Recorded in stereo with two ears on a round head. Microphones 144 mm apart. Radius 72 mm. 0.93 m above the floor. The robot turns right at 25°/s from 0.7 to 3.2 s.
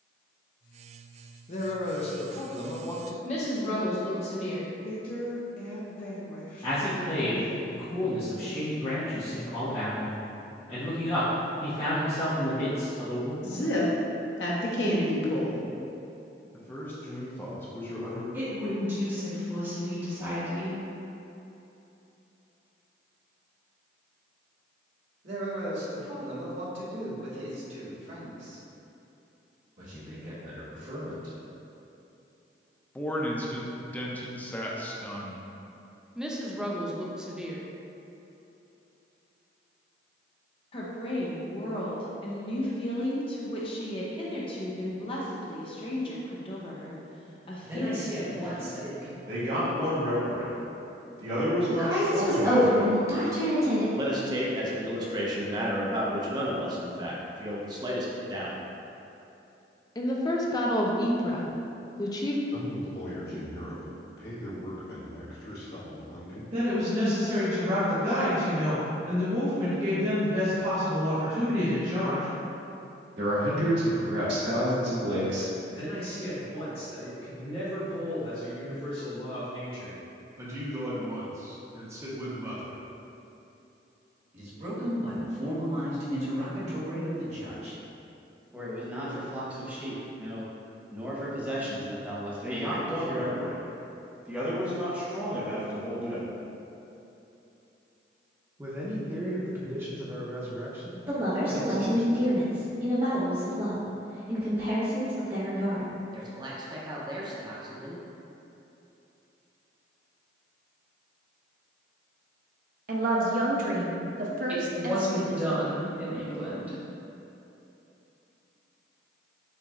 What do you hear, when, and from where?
1.5 s a man speaking: 115° left, 0.7 m; by 3.1 s 155° left, 0.7 m
3.2 s a woman speaking: 40° left (ahead or behind), 1.1 m
4.8 s a woman speaking: 55° left (ahead or behind), 0.7 m
6.6 s a man speaking: 35° left (ahead or behind), 1.3 m
13.4 s a woman speaking: 75° left (ahead or behind), 1.0 m
16.5 s a man speaking: 15° left (ahead or behind), 0.7 m
18.3 s a woman speaking: 15° right (ahead or behind), 1.6 m
25.2 s a man speaking: 75° right (ahead or behind), 1.7 m
29.8 s a man speaking: 45° right (ahead or behind), 1.9 m
33.0 s a man speaking: 10° left (ahead or behind), 0.5 m
36.1 s a woman speaking: 5° right (ahead or behind), 0.6 m
40.7 s a woman speaking: 30° left (ahead or behind), 0.7 m
47.6 s a man speaking: 15° right (ahead or behind), 1.1 m
49.3 s a man speaking: 70° right (ahead or behind), 1.6 m
51.7 s a woman speaking: 25° right (ahead or behind), 1.2 m
54.0 s a man speaking: 25° right (ahead or behind), 0.7 m
60.0 s a woman speaking: 25° left (ahead or behind), 0.5 m
62.5 s a man speaking: 65° left (ahead or behind), 1.5 m
66.5 s a woman speaking: 45° right (ahead or behind), 1.2 m
73.2 s a man speaking: 70° right (ahead or behind), 1.7 m
75.7 s a man speaking: 35° left (ahead or behind), 1.8 m
80.4 s a man speaking: 15° right (ahead or behind), 0.9 m
84.3 s a man speaking: 40° right (ahead or behind), 1.5 m
88.5 s a man speaking: 10° right (ahead or behind), 1.0 m
92.4 s a man speaking: 10° right (ahead or behind), 1.1 m
98.6 s a man speaking: 15° right (ahead or behind), 0.7 m
101.1 s a woman speaking: 30° right (ahead or behind), 1.4 m
106.1 s a man speaking: 25° right (ahead or behind), 0.7 m
112.9 s a woman speaking: 55° right (ahead or behind), 0.6 m
114.5 s a woman speaking: 10° right (ahead or behind), 1.0 m